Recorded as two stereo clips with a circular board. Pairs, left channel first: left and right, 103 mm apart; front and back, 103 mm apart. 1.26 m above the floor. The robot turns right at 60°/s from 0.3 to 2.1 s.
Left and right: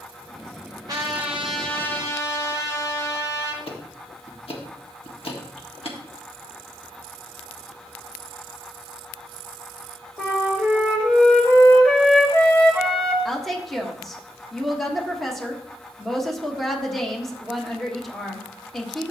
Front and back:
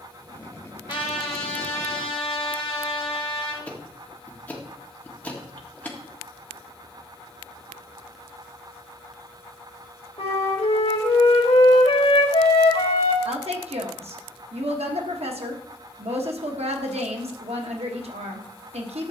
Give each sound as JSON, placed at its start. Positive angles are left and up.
{"t": 0.9, "sound": "a trumpet", "azimuth_deg": -35, "distance_m": 2.0}
{"t": 3.7, "sound": "ticking", "azimuth_deg": 75, "distance_m": 1.4}
{"t": 10.2, "sound": "a flute", "azimuth_deg": 10, "distance_m": 1.7}
{"t": 13.2, "sound": "a woman speaking", "azimuth_deg": 180, "distance_m": 1.3}